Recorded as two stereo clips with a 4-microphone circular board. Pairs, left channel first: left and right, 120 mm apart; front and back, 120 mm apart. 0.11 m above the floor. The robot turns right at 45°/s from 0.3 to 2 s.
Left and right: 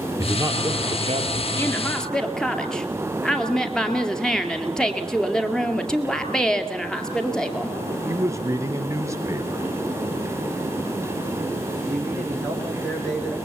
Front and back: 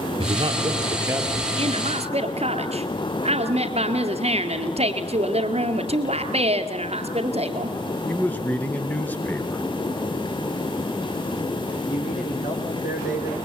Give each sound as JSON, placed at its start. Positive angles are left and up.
{"t": 0.2, "sound": "a man speaking", "azimuth_deg": -150, "distance_m": 2.0}
{"t": 1.6, "sound": "a woman speaking", "azimuth_deg": 155, "distance_m": 2.0}
{"t": 8.1, "sound": "a man speaking", "azimuth_deg": -60, "distance_m": 1.7}
{"t": 11.9, "sound": "a man speaking", "azimuth_deg": -5, "distance_m": 5.5}